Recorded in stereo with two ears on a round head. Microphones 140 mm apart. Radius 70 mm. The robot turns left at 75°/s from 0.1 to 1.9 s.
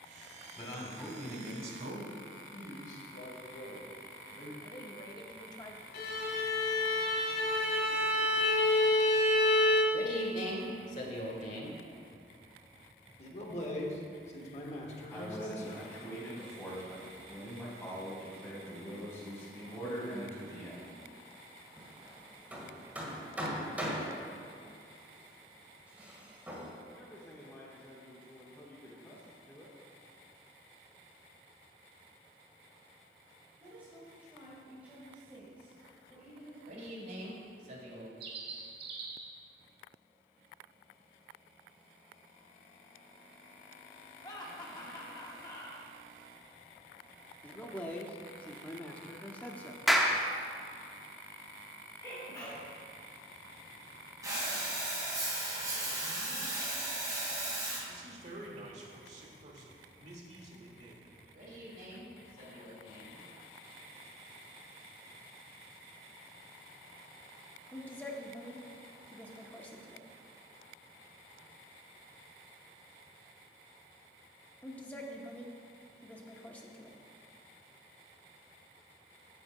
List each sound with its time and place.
0.6 s a man speaking: 35° left, 1.4 m; by 2.1 s 65° right, 1.4 m
2.5 s a man speaking: 60° left (ahead or behind), 2.5 m
4.6 s a woman speaking: 25° left (ahead or behind), 0.8 m
5.9 s a violin: 60° left (ahead or behind), 1.4 m
9.9 s a man speaking: 50° left (ahead or behind), 1.7 m
13.2 s a man speaking: 45° left (ahead or behind), 1.4 m
15.1 s a man speaking: 15° left (ahead or behind), 3.5 m
21.8 s hammering: 10° right (ahead or behind), 1.7 m
26.9 s a man speaking: 15° left (ahead or behind), 1.0 m
33.6 s a woman speaking: 10° right (ahead or behind), 2 m
36.6 s a man speaking: 55° right (ahead or behind), 3 m
38.2 s a bird: 65° right (ahead or behind), 1.5 m
44.2 s laughter: 25° left (ahead or behind), 1.4 m
47.4 s a man speaking: 10° left (ahead or behind), 0.7 m
49.9 s a clap: centre (ahead or behind), 0.8 m
52.0 s a sneeze: 25° left (ahead or behind), 3 m
54.2 s breathing: 20° right (ahead or behind), 3.5 m
57.9 s a man speaking: 45° right (ahead or behind), 1.6 m
61.3 s a man speaking: 60° right (ahead or behind), 3.5 m
67.7 s a woman speaking: 10° left (ahead or behind), 0.8 m
74.6 s a woman speaking: 10° left (ahead or behind), 0.9 m